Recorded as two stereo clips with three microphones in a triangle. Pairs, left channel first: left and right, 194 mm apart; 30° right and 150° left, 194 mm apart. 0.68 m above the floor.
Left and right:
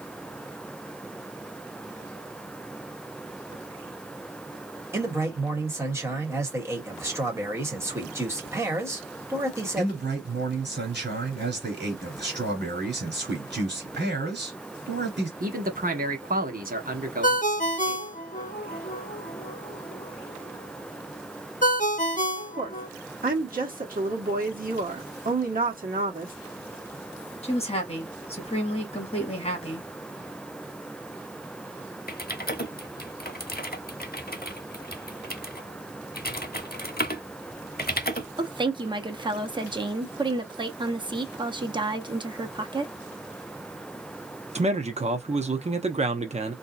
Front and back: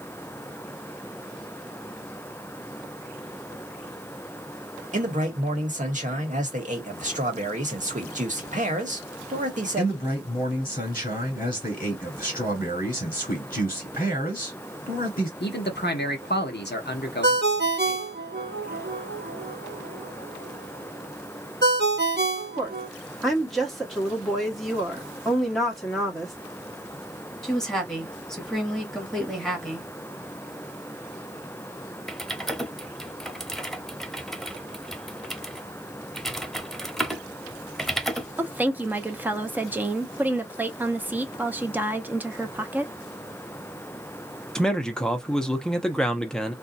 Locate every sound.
4.9 s a man speaking: 165° right, 1.4 m
9.8 s a man speaking: 65° right, 1.6 m
15.4 s a man speaking: 50° right, 1.0 m
17.2 s a ringtone: 130° left, 0.9 m
22.6 s a woman speaking: 120° right, 1.4 m
27.4 s a woman speaking: 55° left, 1.3 m
32.1 s typing on a keyboard: 60° left, 0.7 m
38.4 s a woman speaking: 135° right, 0.7 m
44.5 s a man speaking: 115° right, 0.6 m